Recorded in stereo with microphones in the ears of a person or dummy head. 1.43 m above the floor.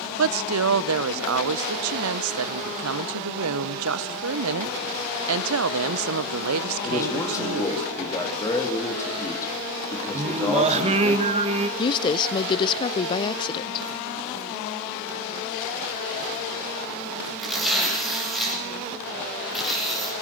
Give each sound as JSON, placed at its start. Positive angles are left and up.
{"t": 0.2, "sound": "a woman speaking", "side_deg": -75, "distance_m": 0.8}
{"t": 6.8, "sound": "a man speaking", "side_deg": 20, "distance_m": 2.5}
{"t": 10.1, "sound": "singing", "side_deg": -35, "distance_m": 1.5}
{"t": 11.8, "sound": "a woman speaking", "side_deg": 25, "distance_m": 0.5}
{"t": 17.4, "sound": "tearing paper", "side_deg": 0, "distance_m": 7.5}